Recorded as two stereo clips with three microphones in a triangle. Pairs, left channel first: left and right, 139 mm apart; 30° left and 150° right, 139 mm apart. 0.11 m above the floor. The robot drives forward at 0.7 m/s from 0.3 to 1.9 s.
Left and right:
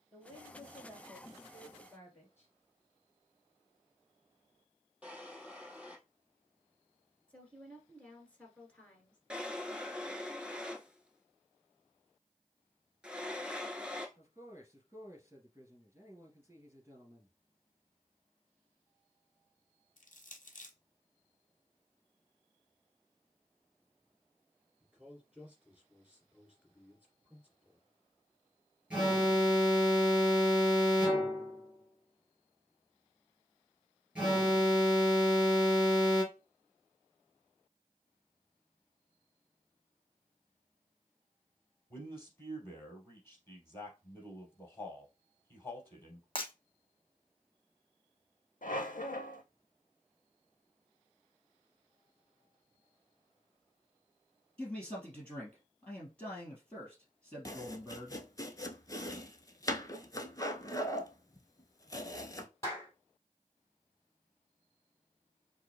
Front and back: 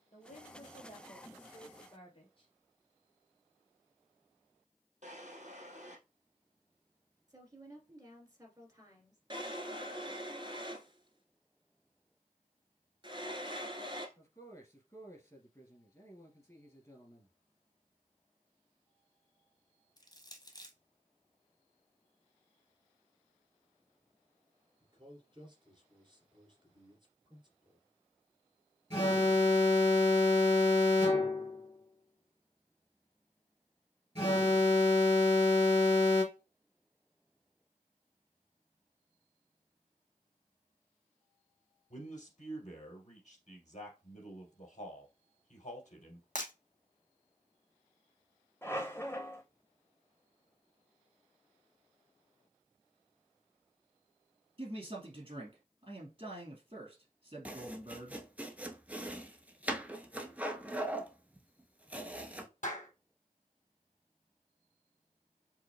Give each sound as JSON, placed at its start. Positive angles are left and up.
{"t": 0.1, "sound": "a woman speaking", "azimuth_deg": 15, "distance_m": 2.5}
{"t": 5.0, "sound": "a drawer", "azimuth_deg": -170, "distance_m": 2.0}
{"t": 7.3, "sound": "a woman speaking", "azimuth_deg": 165, "distance_m": 1.6}
{"t": 9.3, "sound": "a drawer", "azimuth_deg": -170, "distance_m": 1.1}
{"t": 14.2, "sound": "a man speaking", "azimuth_deg": -30, "distance_m": 1.6}
{"t": 20.0, "sound": "crushing", "azimuth_deg": 85, "distance_m": 0.9}
{"t": 24.8, "sound": "a man speaking", "azimuth_deg": -170, "distance_m": 2.0}
{"t": 28.9, "sound": "an alarm", "azimuth_deg": -15, "distance_m": 1.9}
{"t": 41.9, "sound": "a man speaking", "azimuth_deg": 20, "distance_m": 2.5}
{"t": 46.4, "sound": "breaking glass", "azimuth_deg": 45, "distance_m": 0.7}
{"t": 48.6, "sound": "a squeak", "azimuth_deg": 100, "distance_m": 0.8}
{"t": 54.6, "sound": "a man speaking", "azimuth_deg": 170, "distance_m": 2.5}
{"t": 57.5, "sound": "chopping", "azimuth_deg": 135, "distance_m": 0.5}
{"t": 62.6, "sound": "a clap", "azimuth_deg": 25, "distance_m": 2.5}